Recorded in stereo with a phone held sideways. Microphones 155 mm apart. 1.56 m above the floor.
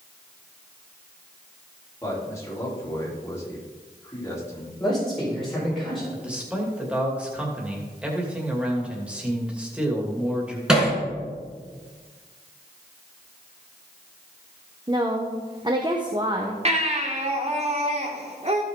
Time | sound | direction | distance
2.0 | a man speaking | 20° left (ahead or behind) | 3.5 m
4.8 | a man speaking | centre (ahead or behind) | 4.5 m
6.1 | a man speaking | 5° right (ahead or behind) | 2.5 m
10.7 | hammering | 5° right (ahead or behind) | 4 m
14.9 | a woman speaking | 25° right (ahead or behind) | 1.0 m
16.6 | a baby crying | 40° right (ahead or behind) | 1.7 m